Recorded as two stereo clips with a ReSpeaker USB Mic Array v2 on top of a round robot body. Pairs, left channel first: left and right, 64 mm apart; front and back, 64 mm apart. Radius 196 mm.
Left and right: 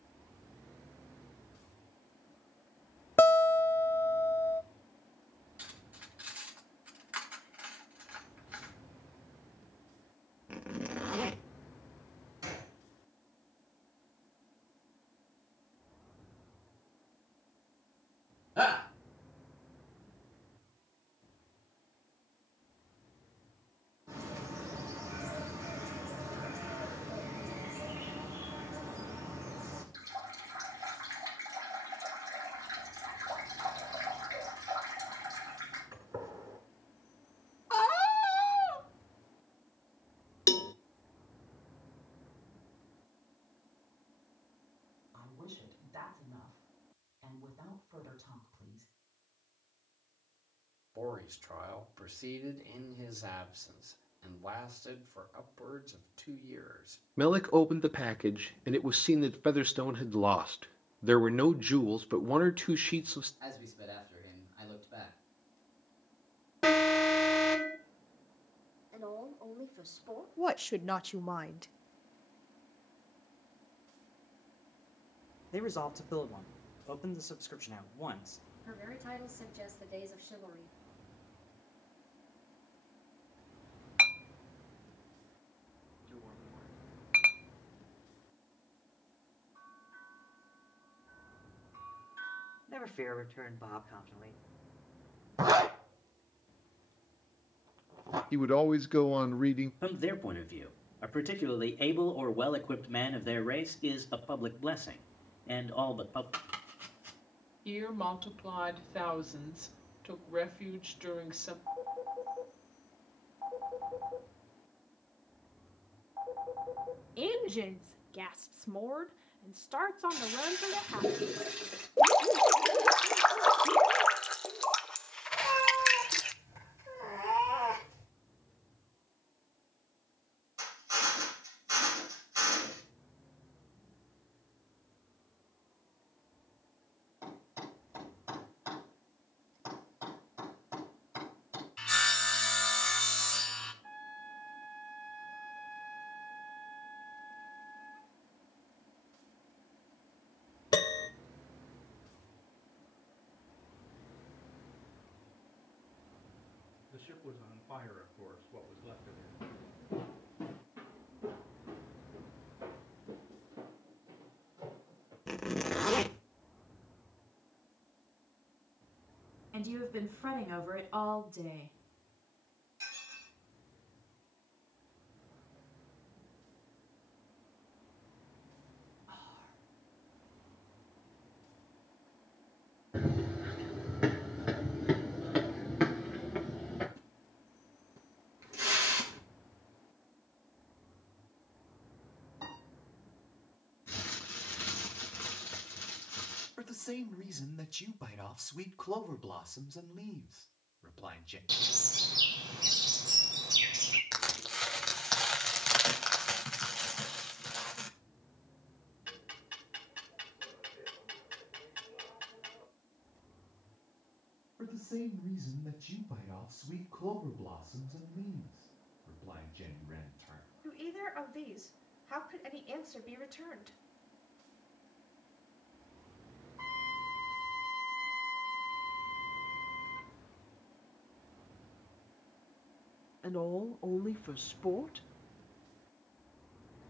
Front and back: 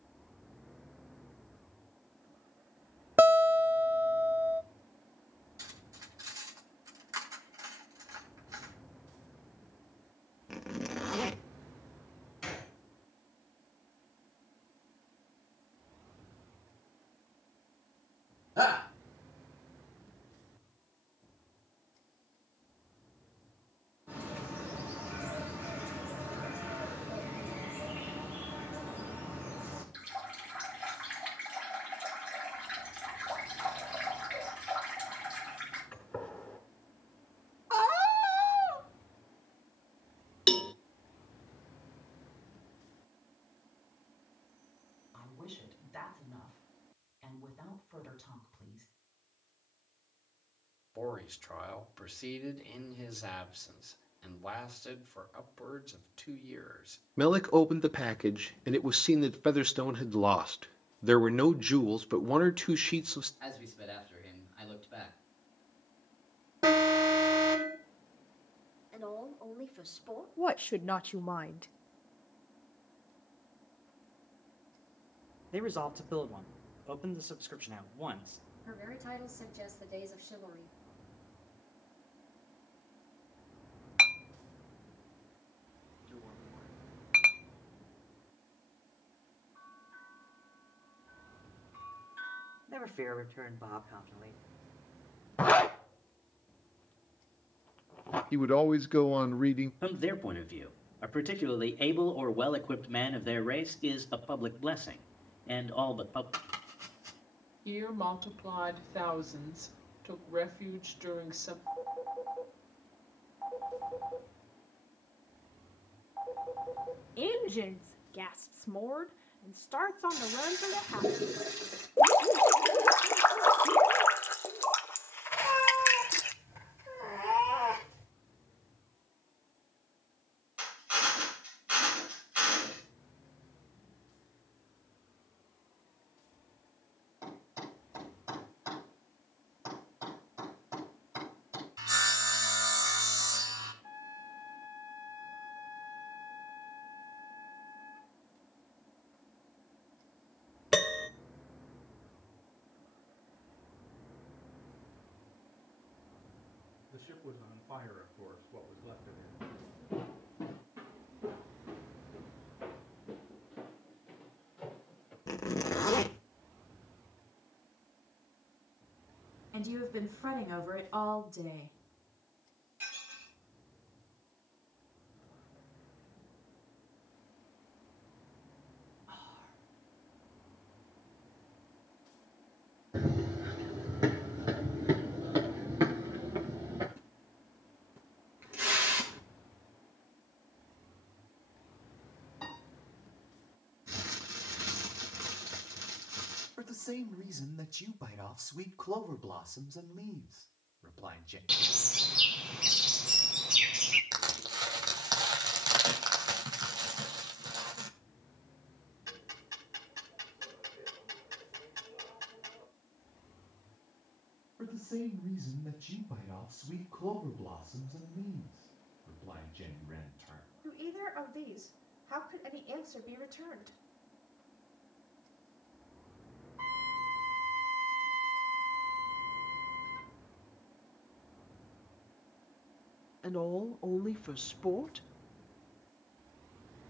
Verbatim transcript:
Ah! I wish it. That's enough. And without further talk, please. Bori's trial proceeded in his absence and lasted for upwards of two years. Melek opened the package, and it was seen that Featherstone had lost. There were no jewels, but one or two sheets of... As we sped after him, I looked back. And all only for sport? What should not you mind? They resolved to build one. Opened the subscription at once. Her very title suggests the days of chivalry. Never fear, returned Bob confidently. He would always go on reading. From their point of view, a particularly able or well-equipped man of their race is a public blessing, and all but public. Here multiplied thousands took refuge during some... Engines, gasps Mord, and starts on the run for the house. The ship was on fire, of course, what was left of it. And you have been fretting over it all day. For the same reason that you bite off sweet clover blossoms and leaves, replied Jane. For the same reason that you bite off sweet clover blossoms and leaves, replied Jenny Wren tartly. To either of these, how could any answer be returned? And all only for sport?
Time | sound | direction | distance
3.2 | a guitar | 135° left | 0.9 m
5.6 | cutlery clinking | 155° right | 2 m
10.5 | a zipper | 100° right | 1.3 m
12.4 | a gunshot | 90° right | 8 m
18.6 | a shout | 155° right | 6 m
24.1 | a bird | 120° right | 5.5 m
29.9 | a running tap | 105° right | 8 m
35.9 | a gunshot | 70° right | 4 m
37.7 | a scream | 140° left | 2.5 m
40.5 | a cowbell | 75° left | 0.6 m
45.1 | a woman speaking | 90° right | 7 m
51.0 | a man speaking | 85° right | 2.5 m
57.2 | a man speaking | 120° right | 0.9 m
63.4 | a man speaking | 100° right | 7.5 m
66.6 | an alarm | straight behind | 3.5 m
68.9 | a woman speaking | 100° right | 3 m
70.4 | a woman speaking | 5° right | 0.8 m
75.5 | a man speaking | 120° left | 1.4 m
78.7 | a woman speaking | 140° right | 6.5 m
84.0 | a clink | 125° right | 0.8 m
89.5 | a bell | 125° right | 7 m
92.7 | a man speaking | 155° left | 1.9 m
95.4 | a zipper | 65° right | 0.9 m
98.3 | a man speaking | 40° left | 0.8 m
99.8 | a man speaking | 55° left | 1.8 m
106.3 | chopping | 145° right | 1.9 m
107.7 | a woman speaking | 160° right | 2.5 m
111.7 | a phone ringing | 115° right | 2.5 m
117.2 | a woman speaking | 30° right | 1.2 m
120.1 | a toilet flushing | 160° right | 2 m
122.0 | dripping | 15° left | 0.9 m
125.3 | a cat meowing | 130° right | 9.5 m
130.6 | a drill | 110° right | 5.5 m
137.2 | a thud | 140° right | 9.5 m
141.8 | sawing | 170° left | 6.5 m
143.8 | a trumpet | straight behind | 6.5 m
150.7 | a piano | 90° left | 0.6 m
156.9 | a man speaking | 150° right | 8 m
159.4 | footsteps | 105° left | 1.0 m
160.8 | footsteps | 135° right | 4 m
165.3 | a zipper | 5° left | 1.1 m
169.5 | a woman speaking | 145° right | 8 m
172.8 | dishes clattering | 125° right | 5 m
179.1 | whispering | 130° right | 6 m
182.9 | running footsteps | 150° right | 1.8 m
187.0 | a splash | 125° right | 2.5 m
192.4 | a piano | 80° right | 4.5 m
193.9 | crumpling | 145° left | 1.8 m
196.6 | a man speaking | 175° right | 2.5 m
201.5 | a bird | 105° right | 1.1 m
204.1 | crushing | 175° left | 0.8 m
209.1 | ticking | 155° right | 5 m
214.6 | a man speaking | 125° right | 5 m
220.6 | a woman speaking | straight behind | 5 m
226.6 | a trumpet | 125° right | 4 m
233.2 | a woman speaking | 60° left | 0.9 m